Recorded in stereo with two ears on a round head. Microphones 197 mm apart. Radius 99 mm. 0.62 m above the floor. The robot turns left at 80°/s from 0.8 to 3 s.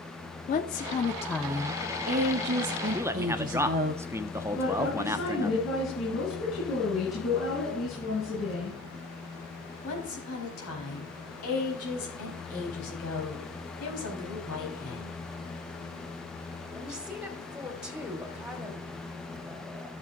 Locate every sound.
0.5 s a woman speaking: 50° left, 0.7 m; by 3.9 s 125° right, 0.7 m
2.9 s a man speaking: 15° right (ahead or behind), 0.7 m; by 5.5 s 10° right (ahead or behind), 0.7 m
4.5 s a woman speaking: 65° left (ahead or behind), 5 m
9.8 s a woman speaking: 80° left, 4 m
16.7 s a woman speaking: 5° right (ahead or behind), 1.7 m